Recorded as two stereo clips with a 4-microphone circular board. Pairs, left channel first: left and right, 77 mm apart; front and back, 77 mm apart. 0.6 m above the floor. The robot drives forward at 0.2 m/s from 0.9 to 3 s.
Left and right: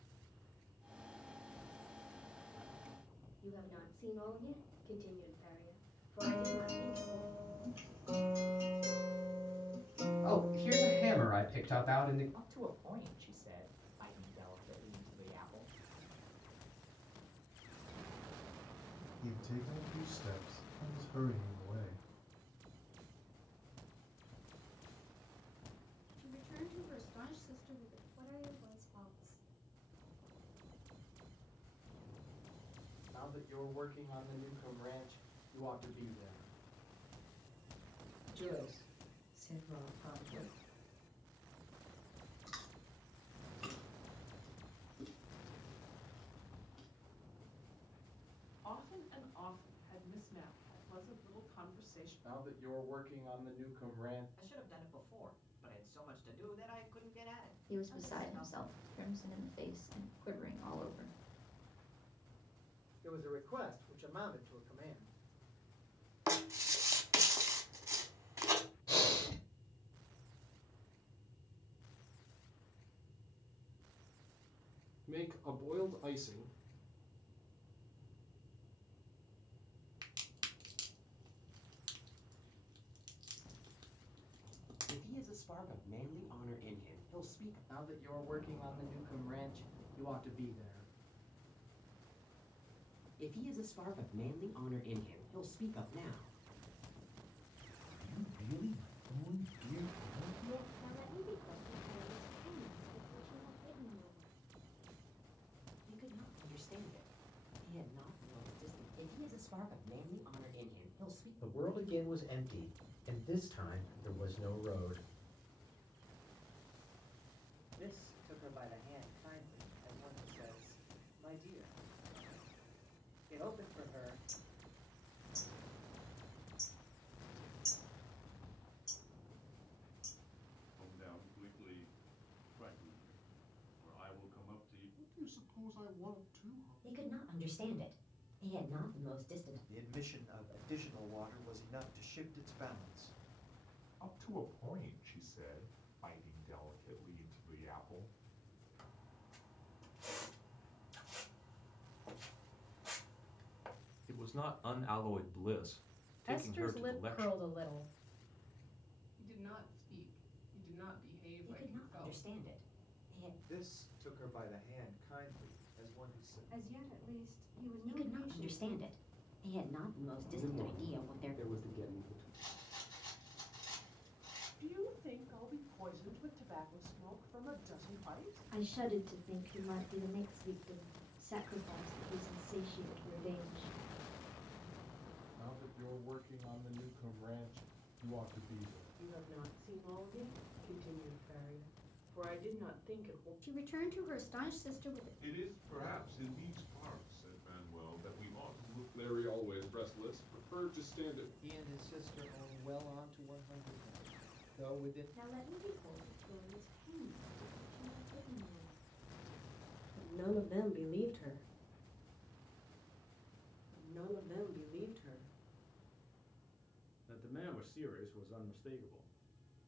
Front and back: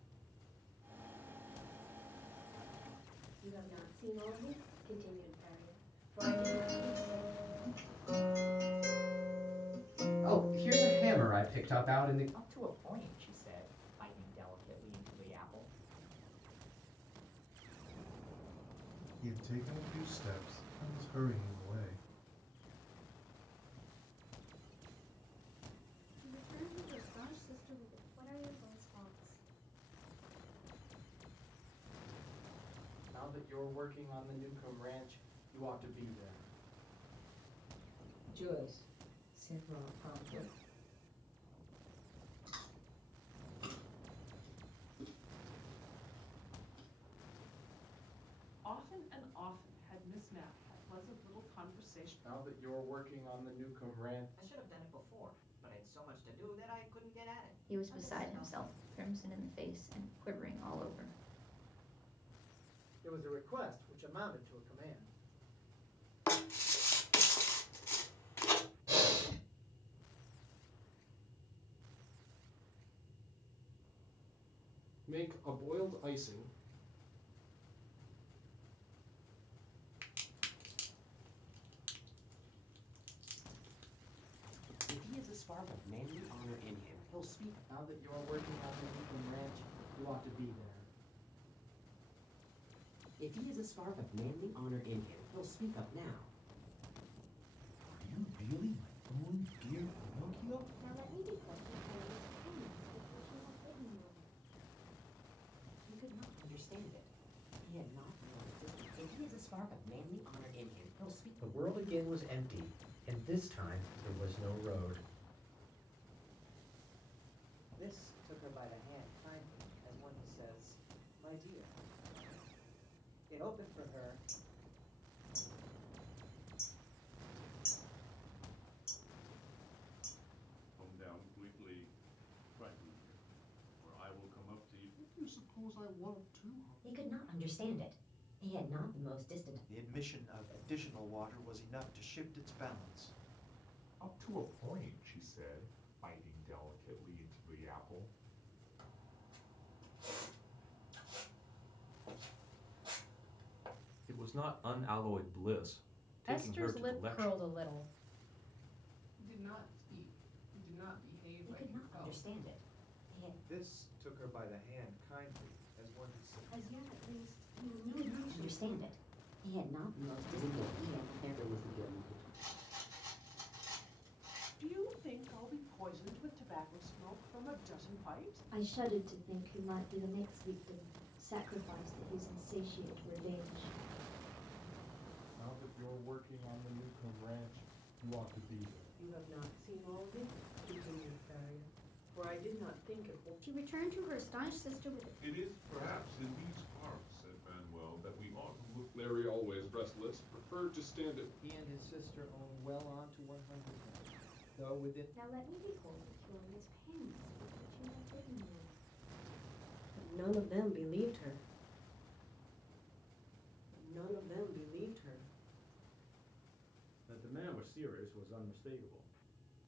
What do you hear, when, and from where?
3.4 s a woman speaking: 110° left, 1.6 m
6.2 s a guitar: 140° right, 1.9 m
10.2 s a man speaking: 130° left, 2 m
12.3 s a man speaking: 110° right, 1.1 m
19.2 s a man speaking: 120° left, 2.0 m
26.2 s a woman speaking: 175° left, 1.4 m
28.2 s a woman speaking: 115° right, 1.3 m
33.1 s a man speaking: 110° left, 1.4 m
38.3 s a woman speaking: 175° left, 1.6 m
42.5 s chewing: 175° right, 1.0 m
48.6 s a woman speaking: 105° left, 1.9 m
52.2 s a man speaking: 150° right, 1.4 m
54.4 s a man speaking: 150° left, 1.5 m
57.7 s a woman speaking: 105° left, 1.0 m
63.0 s a man speaking: 140° right, 1.8 m
66.3 s writing: 50° right, 0.6 m
68.9 s breathing: 130° left, 1.9 m
75.1 s a man speaking: 135° right, 0.7 m
80.0 s a crack: 120° right, 0.6 m
84.9 s a woman speaking: 80° left, 0.9 m
87.7 s a man speaking: 170° left, 1.3 m
93.2 s a woman speaking: 165° left, 1.1 m
97.9 s a man speaking: 75° right, 0.8 m
100.8 s a woman speaking: 170° right, 1.5 m
105.9 s a woman speaking: straight behind, 1.1 m
109.0 s a woman speaking: 105° right, 1.2 m
111.4 s a man speaking: 105° left, 1.5 m
117.7 s a man speaking: 150° right, 1.5 m
124.3 s hammering: 105° left, 1.1 m
130.8 s a man speaking: 50° left, 1.0 m
135.0 s a man speaking: 55° right, 0.7 m
136.8 s a woman speaking: 125° right, 1.2 m
139.7 s a man speaking: 90° right, 0.8 m
144.0 s a man speaking: 130° left, 2.5 m
148.8 s a squeak: 175° right, 0.9 m
154.1 s a man speaking: 140° left, 0.7 m
156.3 s a woman speaking: 60° left, 0.6 m
159.2 s a woman speaking: 175° right, 1.8 m
161.4 s a woman speaking: 145° right, 2.0 m
163.4 s a man speaking: 120° left, 1.1 m
166.5 s a woman speaking: 145° right, 1.7 m
167.9 s a woman speaking: 165° left, 0.8 m
170.3 s a man speaking: 140° left, 1.0 m
172.3 s a rattle: 130° left, 1.4 m
174.6 s a woman speaking: 85° right, 0.9 m
178.5 s a woman speaking: 160° right, 1.2 m
185.4 s a man speaking: 135° right, 1.8 m
189.0 s a woman speaking: 125° right, 1.1 m
193.4 s a woman speaking: 130° left, 0.7 m
195.2 s a man speaking: 130° left, 2 m
198.9 s a man speaking: 80° left, 1.5 m
201.4 s a man speaking: 30° right, 0.6 m
205.1 s a woman speaking: 145° right, 1.6 m
210.0 s a woman speaking: 110° left, 0.6 m
213.7 s a woman speaking: 145° right, 0.9 m
217.1 s a man speaking: 165° left, 0.6 m